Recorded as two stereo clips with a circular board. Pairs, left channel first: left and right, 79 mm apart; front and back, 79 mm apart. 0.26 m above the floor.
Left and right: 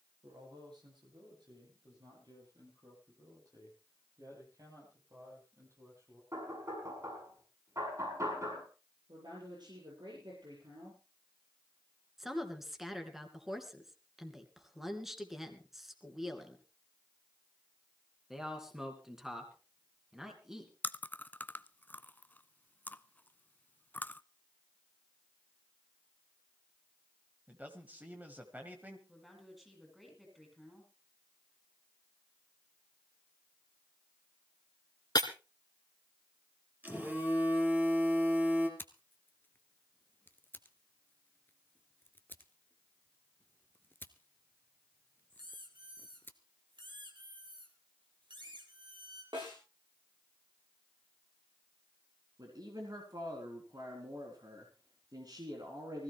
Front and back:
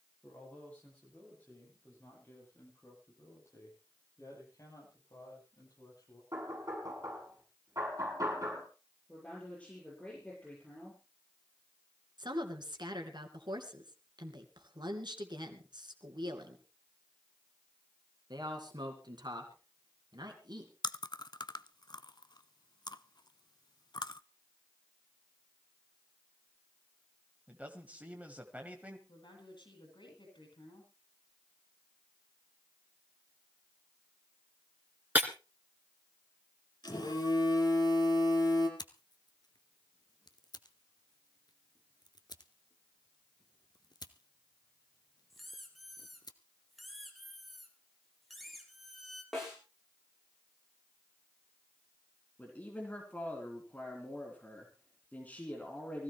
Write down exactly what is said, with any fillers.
For although sensibility does not give incorruptibility, yet it cannot deprive intellectual... We're bound to achieve a great victory, Colonel. Some of them scattered about the horses, and they plunged again, squealing. They all smoked and talked, and I eat. It doesn't seem as if anything... We're bound to achieve a great victory, Colonel. Would even her father require more of her than she had already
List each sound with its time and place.
0.2 s a man speaking: 75° right, 9.5 m; by 6.2 s 40° right, 9.5 m
6.3 s knocking: 135° right, 7 m
9.1 s a woman speaking: 70° right, 6.5 m
12.2 s a woman speaking: 175° right, 3 m
18.3 s a man speaking: 175° right, 3 m
20.8 s chewing: 25° left, 0.5 m
27.5 s a man speaking: 135° right, 1.5 m
29.1 s a woman speaking: 5° right, 9 m
35.1 s breaking glass: 115° left, 2.0 m
36.8 s a phone buzzing: 25° right, 4 m
38.8 s scissors: 25° left, 1.0 m
45.3 s a squeak: 90° right, 3 m
49.3 s a snare drum: 85° right, 9.5 m
52.4 s a man speaking: 70° right, 3 m